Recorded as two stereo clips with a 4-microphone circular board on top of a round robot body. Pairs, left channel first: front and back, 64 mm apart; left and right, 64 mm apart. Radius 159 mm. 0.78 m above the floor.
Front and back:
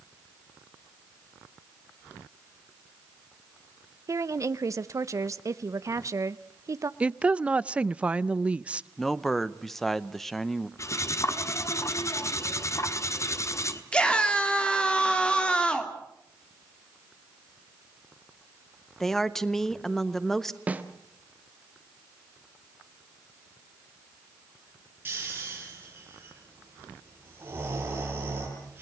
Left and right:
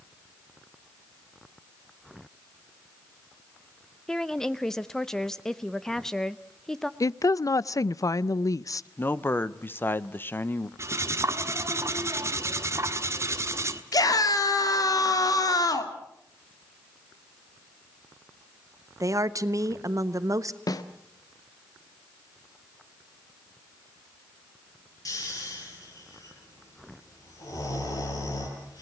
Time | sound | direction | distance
4.1 | a woman speaking | 170° left | 0.9 m
7.0 | a woman speaking | 110° left | 0.6 m
9.0 | a man speaking | 80° left | 1.1 m
10.8 | cutlery clinking | 45° right | 1.4 m
13.9 | a scream | 75° left | 3 m
19.0 | a woman speaking | 85° right | 1.4 m
20.7 | a snare drum | 115° left | 1.5 m
25.1 | snoring | 120° left | 8 m